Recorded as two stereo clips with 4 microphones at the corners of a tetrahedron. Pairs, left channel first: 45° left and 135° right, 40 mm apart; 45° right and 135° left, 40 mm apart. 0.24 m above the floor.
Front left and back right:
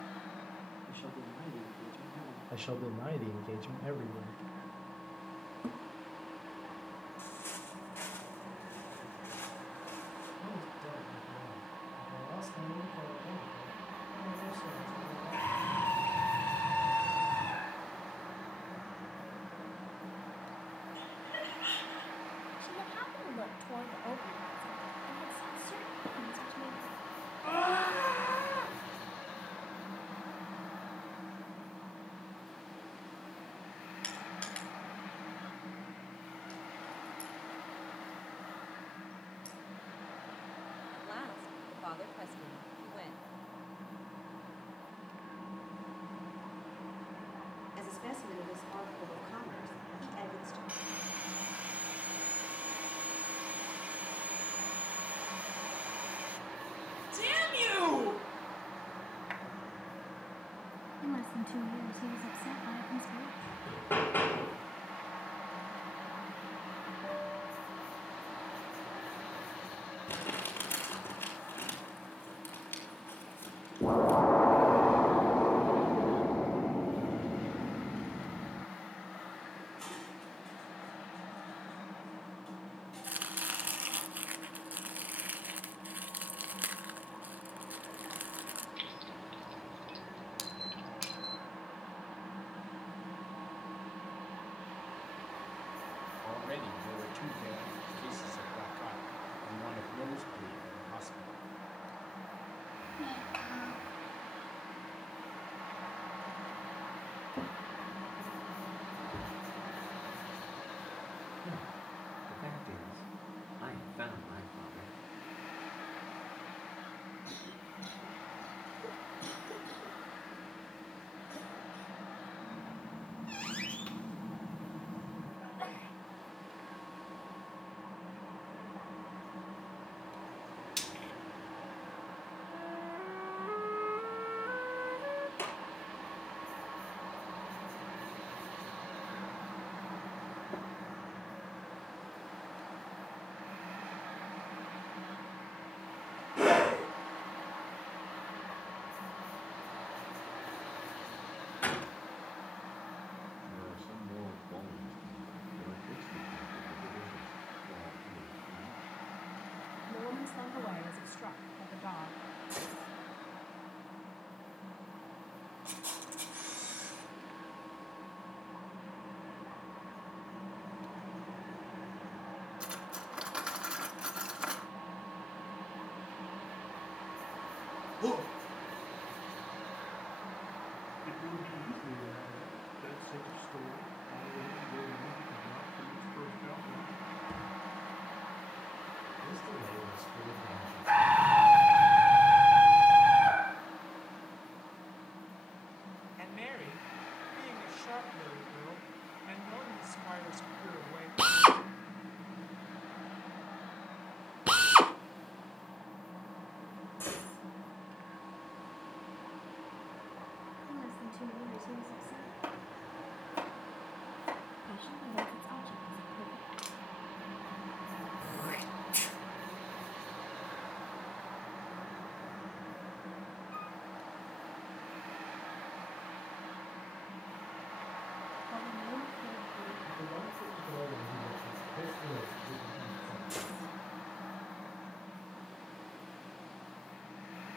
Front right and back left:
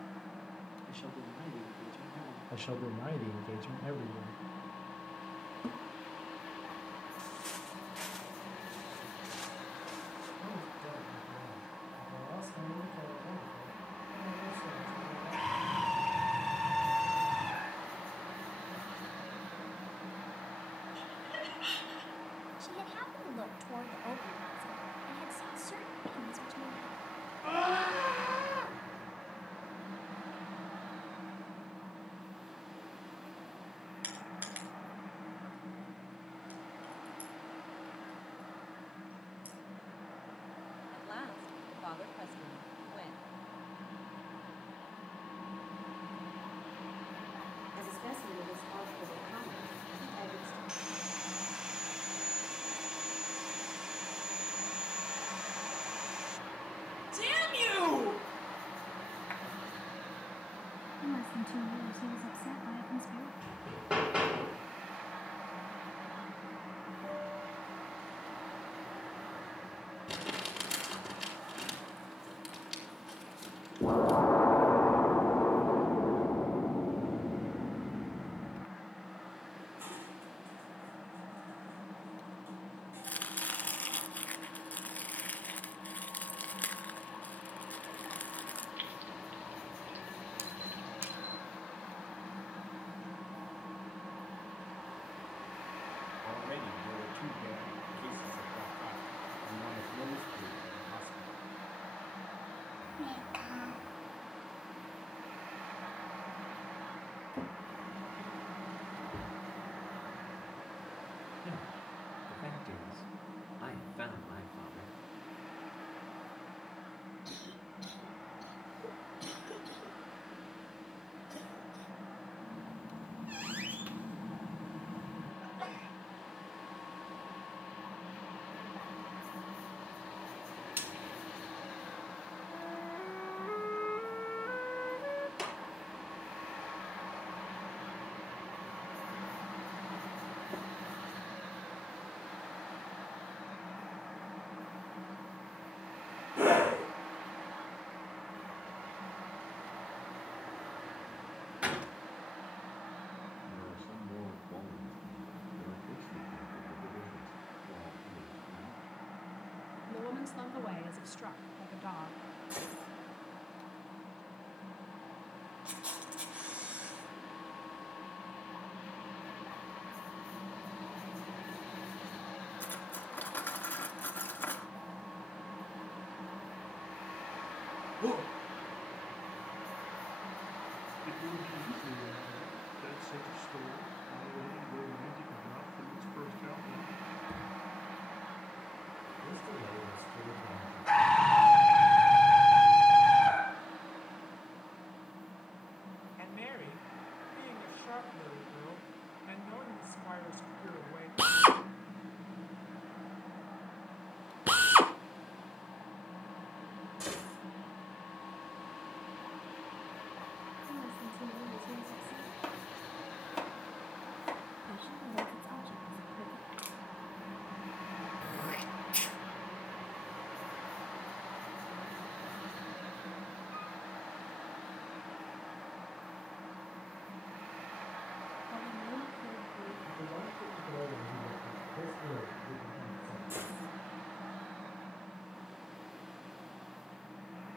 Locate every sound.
0.9 s a man speaking: 30° left, 3 m
2.5 s a man speaking: 115° right, 1.5 m
5.6 s a thud: 115° right, 5 m
7.2 s footsteps: 20° left, 1.0 m; by 10.3 s 50° left, 4 m
10.4 s a man speaking: 125° left, 8 m
15.3 s a scream: 45° left, 8 m
20.9 s laughter: 45° left, 8.5 m
22.6 s a woman speaking: 55° left, 1.6 m
26.1 s tapping: 160° right, 2 m
27.4 s a scream: 70° left, 5.5 m
34.0 s crushing: 95° left, 4 m
40.9 s a woman speaking: 10° right, 1.1 m
47.8 s a woman speaking: 120° left, 5.5 m
50.7 s sawing: 165° right, 0.7 m
57.1 s a shout: 155° right, 6.5 m
59.3 s a clap: 75° right, 1.7 m
61.0 s a woman speaking: straight ahead, 2.5 m
63.4 s hammering: 65° left, 6.5 m
67.0 s a piano: 135° left, 1.0 m
70.1 s crumpling: 55° left, 6.5 m
73.8 s an explosion: 15° right, 0.6 m
79.6 s dishes clattering: 120° left, 4.5 m
83.0 s chopping: 95° right, 0.6 m
88.8 s keys jangling: 170° left, 1.7 m
90.4 s a squeak: 130° left, 1.8 m
96.2 s a man speaking: 145° left, 2 m
102.8 s a child speaking: 90° left, 1.5 m
107.3 s a drawer: 85° left, 8.5 m
111.4 s a man speaking: 125° right, 4 m
117.2 s a cough: 50° left, 9 m
122.4 s a squeak: 90° left, 2 m
125.4 s a sneeze: 70° left, 3 m
130.8 s frying: 125° left, 1.9 m
132.5 s a flute: 100° right, 0.8 m
135.4 s a clap: 55° left, 7.5 m
140.5 s tapping: 60° left, 4.5 m
146.4 s a scream: 145° left, 5.5 m
151.6 s a door slam: 80° left, 3 m
153.5 s a man speaking: 105° right, 2.5 m
159.9 s a woman speaking: 40° left, 1.9 m
162.5 s a gunshot: 175° right, 8 m
165.7 s a camera shutter: 165° right, 8 m
172.6 s cutlery clinking: 75° right, 1.9 m
178.0 s a shout: 135° left, 2 m
181.1 s a man speaking: 65° left, 3 m
187.3 s a thud: 125° left, 3 m
189.2 s a man speaking: 170° left, 5 m
190.9 s a scream: 110° right, 1.9 m
196.2 s a woman speaking: 55° right, 2 m
201.2 s a drill: 170° left, 1.5 m
207.0 s a gunshot: 60° left, 7 m
210.7 s a woman speaking: 155° left, 4.5 m
212.4 s chopping: 135° right, 5 m
214.6 s a woman speaking: 90° left, 3 m
216.5 s crushing: 155° left, 1.5 m
218.2 s throat clearing: 10° left, 1.2 m
223.5 s a piano: 85° left, 7 m
228.5 s a woman speaking: 30° right, 1.8 m
229.8 s a man speaking: 80° left, 4.5 m
233.3 s a gunshot: 140° left, 4 m